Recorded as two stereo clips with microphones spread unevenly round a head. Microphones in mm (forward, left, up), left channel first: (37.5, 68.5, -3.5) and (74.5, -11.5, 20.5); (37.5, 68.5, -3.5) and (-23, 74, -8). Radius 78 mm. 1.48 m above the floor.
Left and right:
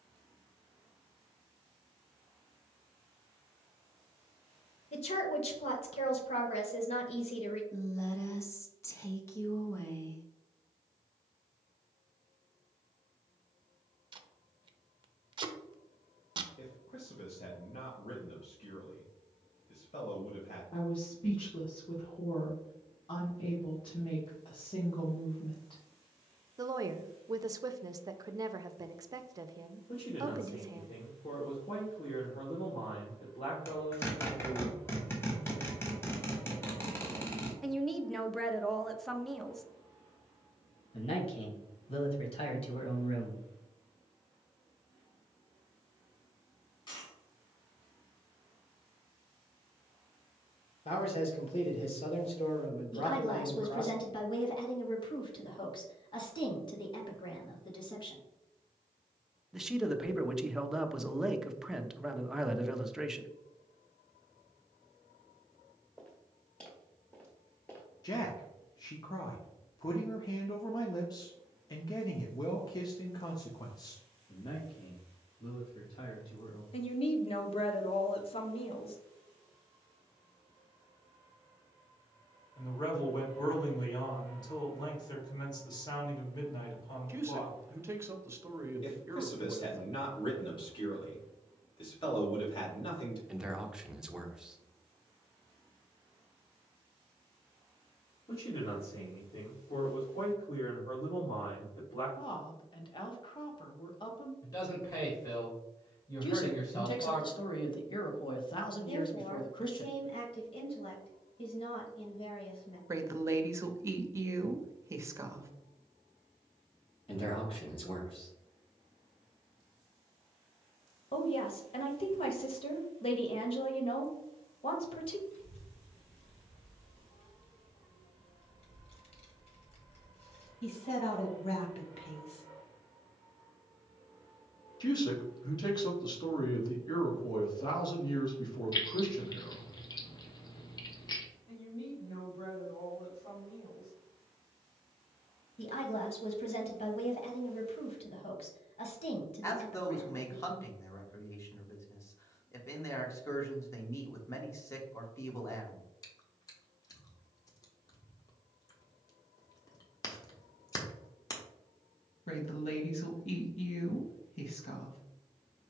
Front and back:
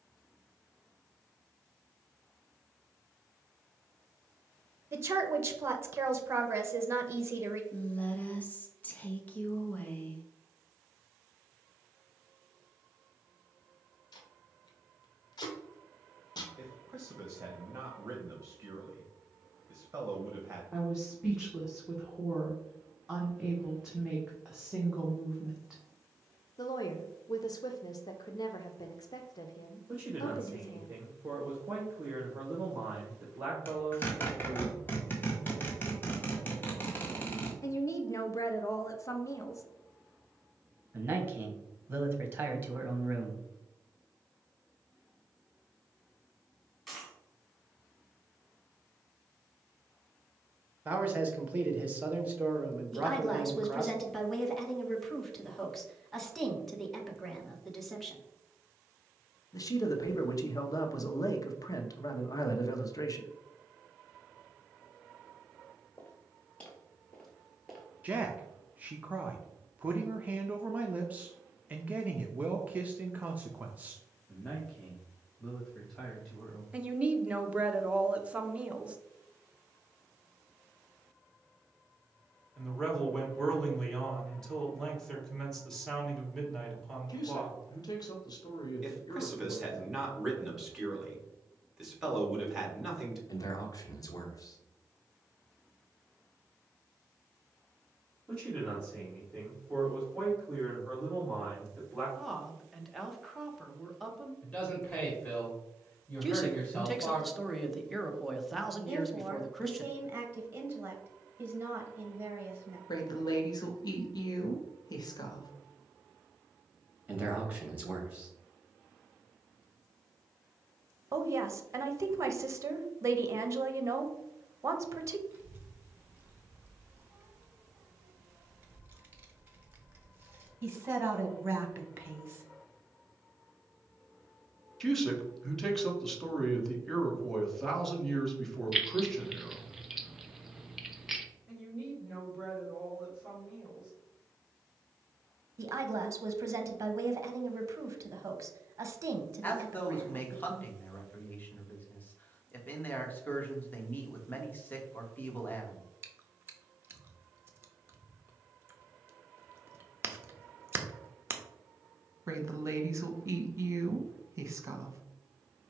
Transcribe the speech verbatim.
A chart which plots Carol's progress is not easy to read. Let us take you away. If Chrysippus had not written obscurely, his fellow would have had... I was speechless with horror, unable to make a single movement. The lawyer, with a swiftness that could never have been expected of him, but she did not say anything, hand. For it was quite clear in her little mind that Blackfellow was a fool. And you need no bread at all at some meals. When night came, Lilith retired to her own room. Bowers has completed his southern storeroom and brought the eyeglass was across. Presented by way of adding a reproof to the hoax, a sting to the epigram of the deception. The sheet of the paper which he held up was a lake of print around an island of illustration. Jack, she cried, putting her hand over my lips and getting it well kissed in consequence. When night came, Lilith retired to her own. And you need no bread at all at some meals. And the revel went whirlingly on, until at length there commenced the sounding of midnight upon the Cusa, clock. Who takes up the story of... If Chrysippus had not written obscurely, this fellow would have had nothing to... And our auction is worse. But she did not say anything, for it was quite clear in her little mind that Black... Bob and Alf Cropper were up and... It doesn't pay, Phil. You're Cusa, hurting yourself. Who takes far... up the story of the Iroquois a thousand Therefore, years before the Christian... the same active intellect is not in various men. Afraid the ladies will eat you? He scoffed. And our auction is worse. Oh yes, and I think my sister, Lady Angela, you know, wants partic... He set out at rapid pace. Cusick, who takes up the story of the Iroquois a thousand years before the Christian era. And you need no bread at all at some meals. The eyeglass was presented by way of adding a reproof to the hoax, a sting to the Ask those who make hunting their recreation or business, if in their excursions they meet with many sick or feeble animals. Afraid the ladies will eat you? He scoffed.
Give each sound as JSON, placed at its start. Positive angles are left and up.
{"t": 4.9, "sound": "a woman speaking", "azimuth_deg": 125, "distance_m": 0.9}
{"t": 7.7, "sound": "a woman speaking", "azimuth_deg": 60, "distance_m": 1.0}
{"t": 14.1, "sound": "tape being pulled", "azimuth_deg": -30, "distance_m": 0.6}
{"t": 16.6, "sound": "a man speaking", "azimuth_deg": 125, "distance_m": 1.1}
{"t": 20.7, "sound": "a woman speaking", "azimuth_deg": 95, "distance_m": 1.3}
{"t": 26.6, "sound": "a woman speaking", "azimuth_deg": -25, "distance_m": 0.5}
{"t": 29.9, "sound": "a man speaking", "azimuth_deg": 110, "distance_m": 1.4}
{"t": 33.6, "sound": "a zipper", "azimuth_deg": 50, "distance_m": 1.6}
{"t": 37.6, "sound": "a woman speaking", "azimuth_deg": 30, "distance_m": 0.8}
{"t": 40.9, "sound": "a man speaking", "azimuth_deg": 120, "distance_m": 1.5}
{"t": 46.9, "sound": "a dropped coin", "azimuth_deg": 80, "distance_m": 2.5}
{"t": 50.9, "sound": "a man speaking", "azimuth_deg": 110, "distance_m": 1.3}
{"t": 52.9, "sound": "a woman speaking", "azimuth_deg": 80, "distance_m": 1.5}
{"t": 59.5, "sound": "a man speaking", "azimuth_deg": 15, "distance_m": 0.8}
{"t": 66.0, "sound": "footsteps", "azimuth_deg": 15, "distance_m": 1.8}
{"t": 68.0, "sound": "a man speaking", "azimuth_deg": 115, "distance_m": 0.6}
{"t": 74.3, "sound": "a man speaking", "azimuth_deg": 75, "distance_m": 1.3}
{"t": 76.7, "sound": "a woman speaking", "azimuth_deg": 105, "distance_m": 0.9}
{"t": 82.6, "sound": "a man speaking", "azimuth_deg": 80, "distance_m": 2.0}
{"t": 87.1, "sound": "a man speaking", "azimuth_deg": 0, "distance_m": 0.9}
{"t": 88.8, "sound": "a man speaking", "azimuth_deg": 90, "distance_m": 2.0}
{"t": 93.3, "sound": "a man speaking", "azimuth_deg": 15, "distance_m": 1.1}
{"t": 98.3, "sound": "a man speaking", "azimuth_deg": 85, "distance_m": 2.0}
{"t": 102.2, "sound": "a woman speaking", "azimuth_deg": 85, "distance_m": 1.2}
{"t": 104.4, "sound": "a man speaking", "azimuth_deg": 75, "distance_m": 2.0}
{"t": 106.2, "sound": "a man speaking", "azimuth_deg": 85, "distance_m": 1.0}
{"t": 108.9, "sound": "a woman speaking", "azimuth_deg": 115, "distance_m": 1.5}
{"t": 112.9, "sound": "a woman speaking", "azimuth_deg": -5, "distance_m": 0.9}
{"t": 117.1, "sound": "a man speaking", "azimuth_deg": 105, "distance_m": 2.0}
{"t": 121.1, "sound": "a woman speaking", "azimuth_deg": 135, "distance_m": 0.8}
{"t": 125.3, "sound": "a child speaking", "azimuth_deg": 115, "distance_m": 1.5}
{"t": 130.6, "sound": "a woman speaking", "azimuth_deg": 120, "distance_m": 1.5}
{"t": 134.8, "sound": "a man speaking", "azimuth_deg": 80, "distance_m": 1.5}
{"t": 138.7, "sound": "keys jangling", "azimuth_deg": 85, "distance_m": 0.8}
{"t": 141.5, "sound": "a woman speaking", "azimuth_deg": 95, "distance_m": 2.5}
{"t": 145.6, "sound": "a woman speaking", "azimuth_deg": 135, "distance_m": 1.0}
{"t": 149.4, "sound": "a man speaking", "azimuth_deg": 55, "distance_m": 1.3}
{"t": 156.0, "sound": "chewing", "azimuth_deg": 170, "distance_m": 0.6}
{"t": 162.3, "sound": "a woman speaking", "azimuth_deg": 135, "distance_m": 1.1}